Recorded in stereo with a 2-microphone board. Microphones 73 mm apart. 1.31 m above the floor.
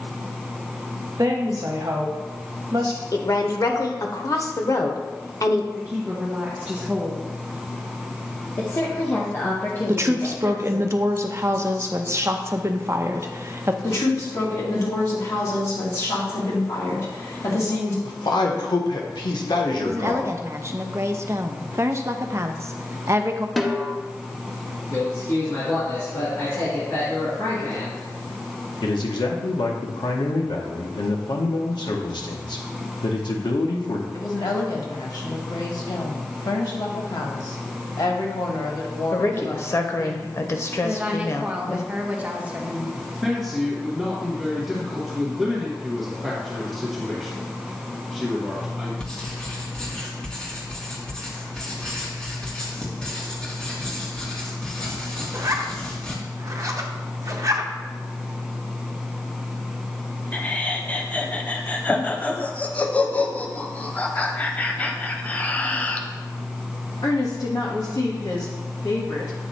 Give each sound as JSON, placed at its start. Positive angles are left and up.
{"t": 1.2, "sound": "a woman speaking", "side_deg": -60, "distance_m": 1.2}
{"t": 3.1, "sound": "a woman speaking", "side_deg": 50, "distance_m": 0.8}
{"t": 5.7, "sound": "a woman speaking", "side_deg": -20, "distance_m": 0.9}
{"t": 8.6, "sound": "a woman speaking", "side_deg": 35, "distance_m": 0.9}
{"t": 9.9, "sound": "a woman speaking", "side_deg": -40, "distance_m": 0.5}
{"t": 13.8, "sound": "a woman speaking", "side_deg": 55, "distance_m": 2.5}
{"t": 18.1, "sound": "a man speaking", "side_deg": 75, "distance_m": 1.0}
{"t": 19.8, "sound": "a woman speaking", "side_deg": -40, "distance_m": 0.5}
{"t": 23.6, "sound": "a snare drum", "side_deg": 0, "distance_m": 0.8}
{"t": 24.9, "sound": "a man speaking", "side_deg": 75, "distance_m": 3.0}
{"t": 28.8, "sound": "a man speaking", "side_deg": 80, "distance_m": 1.0}
{"t": 34.1, "sound": "a woman speaking", "side_deg": 70, "distance_m": 1.3}
{"t": 39.1, "sound": "a woman speaking", "side_deg": 35, "distance_m": 0.7}
{"t": 40.8, "sound": "a woman speaking", "side_deg": -20, "distance_m": 1.0}
{"t": 43.0, "sound": "a man speaking", "side_deg": 0, "distance_m": 1.3}
{"t": 49.0, "sound": "writing", "side_deg": 15, "distance_m": 1.7}
{"t": 55.3, "sound": "a zipper", "side_deg": -50, "distance_m": 0.6}
{"t": 60.3, "sound": "laughter", "side_deg": 20, "distance_m": 0.7}
{"t": 67.0, "sound": "a woman speaking", "side_deg": 60, "distance_m": 1.5}